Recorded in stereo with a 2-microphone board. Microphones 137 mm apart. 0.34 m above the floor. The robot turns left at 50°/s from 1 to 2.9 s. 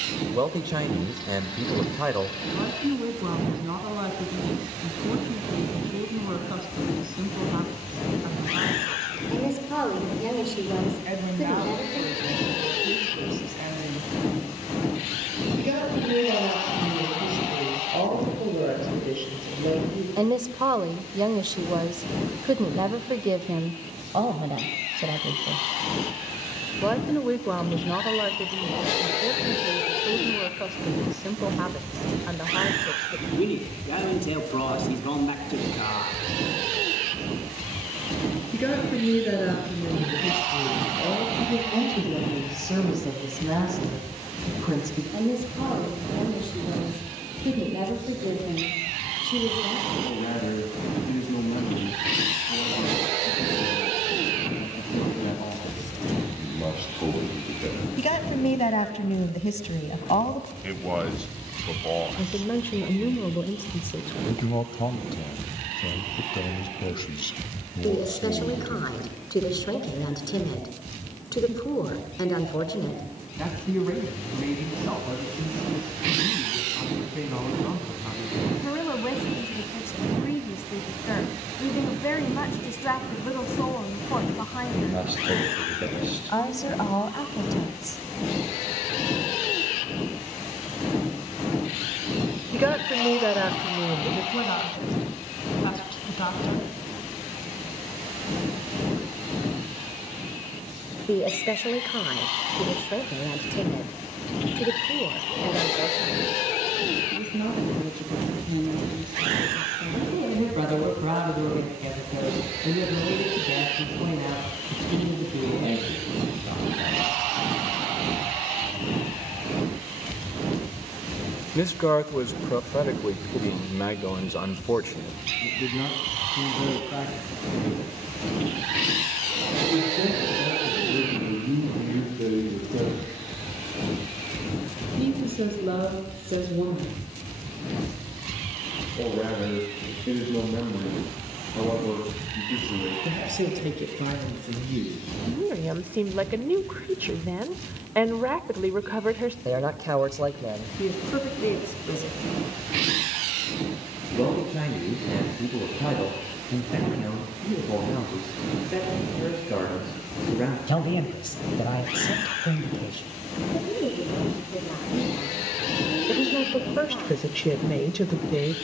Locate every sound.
0.3 s a man speaking: 100° right, 1.3 m; by 2.4 s 170° right, 1.3 m
2.5 s a woman speaking: 15° right (ahead or behind), 3.5 m; by 9.2 s 35° right (ahead or behind), 3.5 m
9.3 s a woman speaking: centre (ahead or behind), 7 m
11.1 s a woman speaking: 65° right (ahead or behind), 2.5 m
15.6 s a woman speaking: 80° right, 8 m
20.2 s a woman speaking: 30° right (ahead or behind), 1.0 m
24.1 s a woman speaking: 45° right (ahead or behind), 1.6 m
26.8 s a woman speaking: 5° right (ahead or behind), 1.1 m
33.3 s a man speaking: 45° left (ahead or behind), 3.5 m
38.5 s a woman speaking: 15° left (ahead or behind), 6 m
41.4 s a woman speaking: 25° right (ahead or behind), 10 m
45.1 s a woman speaking: 30° right (ahead or behind), 7.5 m
50.0 s a man speaking: 50° left (ahead or behind), 2.5 m
56.4 s a man speaking: 10° right (ahead or behind), 8.5 m
58.0 s a woman speaking: 60° left (ahead or behind), 1.9 m
60.6 s a man speaking: 5° right (ahead or behind), 1.4 m
62.2 s a woman speaking: 15° left (ahead or behind), 1.2 m
64.3 s a man speaking: 35° left (ahead or behind), 1.5 m
67.8 s a woman speaking: 30° left (ahead or behind), 3.5 m
73.4 s a man speaking: 10° right (ahead or behind), 3 m
78.6 s a woman speaking: 20° left (ahead or behind), 1.9 m
84.7 s a man speaking: 10° right (ahead or behind), 7.5 m
86.3 s a woman speaking: 25° left (ahead or behind), 2.5 m
92.5 s a woman speaking: 15° right (ahead or behind), 0.9 m
94.3 s a woman speaking: 40° left (ahead or behind), 3 m
101.1 s a woman speaking: 15° left (ahead or behind), 0.9 m
107.1 s a woman speaking: 30° right (ahead or behind), 4.5 m
109.9 s a man speaking: 50° right (ahead or behind), 3.5 m
115.6 s a man speaking: 45° right (ahead or behind), 6 m
121.5 s a man speaking: 20° left (ahead or behind), 0.8 m
125.4 s a man speaking: 5° right (ahead or behind), 3 m
129.6 s a man speaking: 65° right (ahead or behind), 7.5 m
135.0 s a woman speaking: 45° right (ahead or behind), 5 m
139.0 s a man speaking: 10° right (ahead or behind), 7.5 m
143.1 s a man speaking: 60° right (ahead or behind), 4 m
145.3 s a woman speaking: 15° right (ahead or behind), 0.8 m
149.4 s a man speaking: 25° right (ahead or behind), 1.0 m
150.8 s a woman speaking: 15° left (ahead or behind), 3.5 m
154.1 s a man speaking: centre (ahead or behind), 6 m
160.7 s a man speaking: 40° left (ahead or behind), 2.0 m
163.5 s a woman speaking: 20° left (ahead or behind), 7.5 m
166.1 s a woman speaking: centre (ahead or behind), 1.3 m